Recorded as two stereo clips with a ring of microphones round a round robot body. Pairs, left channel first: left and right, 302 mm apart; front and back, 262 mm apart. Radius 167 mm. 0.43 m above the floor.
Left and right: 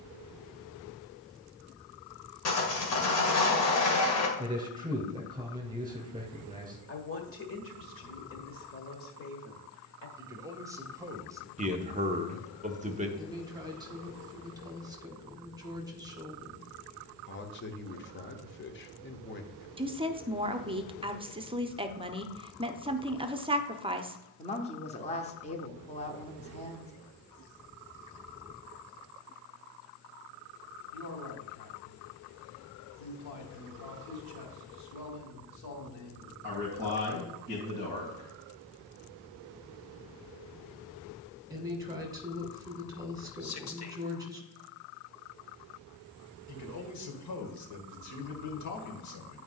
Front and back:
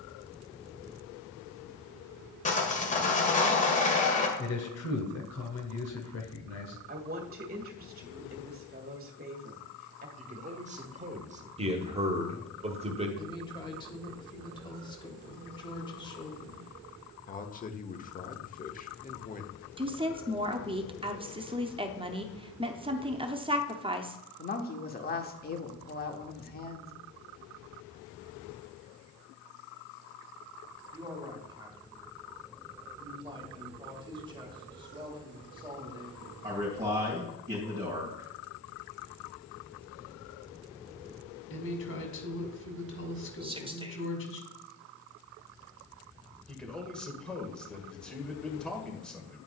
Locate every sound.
2.5 s sawing: 60° left, 1.9 m
4.4 s a man speaking: 15° right, 2.5 m
6.9 s a woman speaking: 130° left, 1.8 m
10.2 s a man speaking: 160° right, 1.2 m
11.6 s a man speaking: 135° right, 1.1 m
13.2 s a woman speaking: 35° right, 1.4 m
17.3 s a man speaking: 50° left, 1.2 m
19.8 s a woman speaking: 140° right, 0.8 m
24.4 s a woman speaking: 30° left, 1.3 m
30.9 s a man speaking: 110° left, 2.5 m
36.4 s a man speaking: 105° left, 3.5 m
41.5 s a woman speaking: 15° right, 2 m
43.4 s a man speaking: 110° left, 1.4 m
46.5 s a man speaking: 85° left, 1.9 m